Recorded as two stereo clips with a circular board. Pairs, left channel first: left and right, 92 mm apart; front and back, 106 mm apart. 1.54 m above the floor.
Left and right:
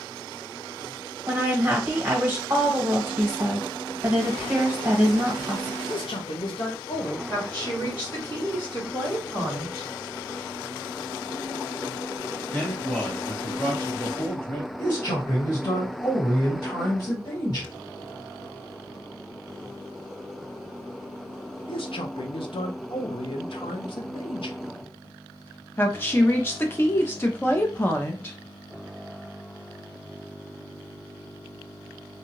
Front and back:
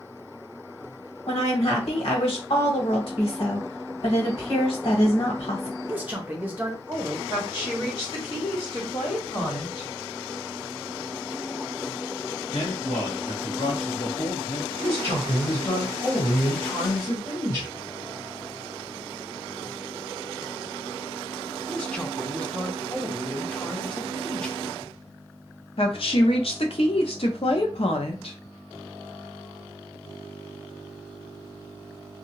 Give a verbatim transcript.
When I am happy, I wish all the world to be so, but it appears that is not possible. This jumping was done only after she reached the keys to play upon it. Then it was that the crosses the whole thing. This jumping was done only in times of danger. This jumping was done only in times of danger. How could she reach the keys to play upon it?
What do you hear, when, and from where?
1.3 s a woman speaking: 20° right, 1.2 m
5.9 s a man speaking: 105° left, 1.0 m
7.3 s a woman speaking: 45° left, 1.8 m
12.5 s a man speaking: 10° left, 1.3 m
14.8 s a man speaking: 45° left, 1.9 m
21.7 s a man speaking: 80° left, 0.5 m
25.8 s a woman speaking: 25° left, 0.6 m